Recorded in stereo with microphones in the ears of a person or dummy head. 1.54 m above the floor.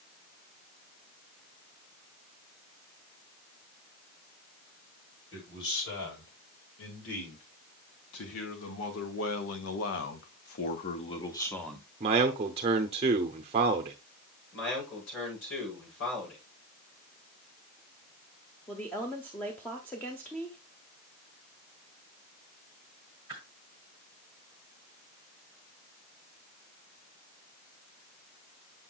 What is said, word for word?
It was sad, indeed, to hear the mother wailing aloud for her little son. My uncle turned too and followed it. My uncle turned too and followed it. Will the elements lay plots against me?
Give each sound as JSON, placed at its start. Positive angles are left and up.
{"t": 5.3, "sound": "a man speaking", "side_deg": 70, "distance_m": 3.5}
{"t": 12.0, "sound": "a man speaking", "side_deg": -30, "distance_m": 0.6}
{"t": 14.5, "sound": "a man speaking", "side_deg": 75, "distance_m": 5.0}
{"t": 18.7, "sound": "a woman speaking", "side_deg": 10, "distance_m": 0.8}
{"t": 23.3, "sound": "a whoosh", "side_deg": -15, "distance_m": 1.3}